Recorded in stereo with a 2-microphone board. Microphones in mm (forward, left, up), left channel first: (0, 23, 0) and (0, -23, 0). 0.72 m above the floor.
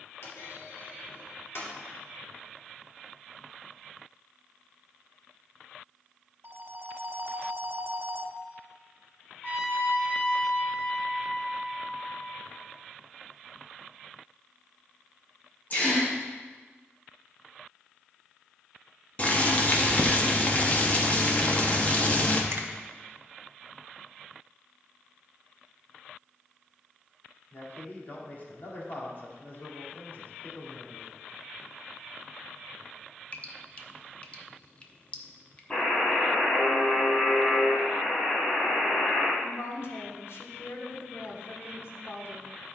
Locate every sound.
0.2 s a clunk: 60° left (ahead or behind), 2 m
6.4 s a phone ringing: 60° right (ahead or behind), 0.8 m
9.4 s a trumpet: 30° left (ahead or behind), 3 m
15.7 s a gasp: 40° left (ahead or behind), 2.5 m
19.2 s boiling: 30° left (ahead or behind), 1.1 m
22.5 s a finger snap: 60° right (ahead or behind), 1.1 m
27.5 s a man speaking: 45° left (ahead or behind), 2 m
33.3 s dripping: 30° left (ahead or behind), 0.8 m
35.7 s a buzzer: 30° left (ahead or behind), 4.5 m
39.4 s a woman speaking: 70° left (ahead or behind), 1.9 m